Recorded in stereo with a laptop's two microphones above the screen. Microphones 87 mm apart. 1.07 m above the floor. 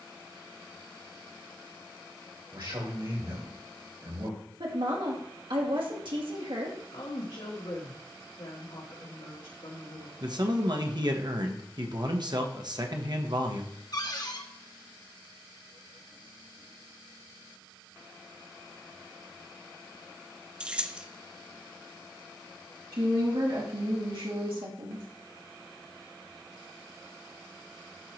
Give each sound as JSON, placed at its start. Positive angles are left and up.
{"t": 2.5, "sound": "a man speaking", "side_deg": -65, "distance_m": 4.0}
{"t": 4.6, "sound": "a woman speaking", "side_deg": -65, "distance_m": 2.5}
{"t": 6.9, "sound": "a woman speaking", "side_deg": 65, "distance_m": 1.9}
{"t": 10.2, "sound": "a man speaking", "side_deg": -55, "distance_m": 1.1}
{"t": 13.9, "sound": "a cupboard door", "side_deg": 50, "distance_m": 0.9}
{"t": 20.6, "sound": "keys jangling", "side_deg": -15, "distance_m": 0.9}
{"t": 22.9, "sound": "a woman speaking", "side_deg": -70, "distance_m": 2.5}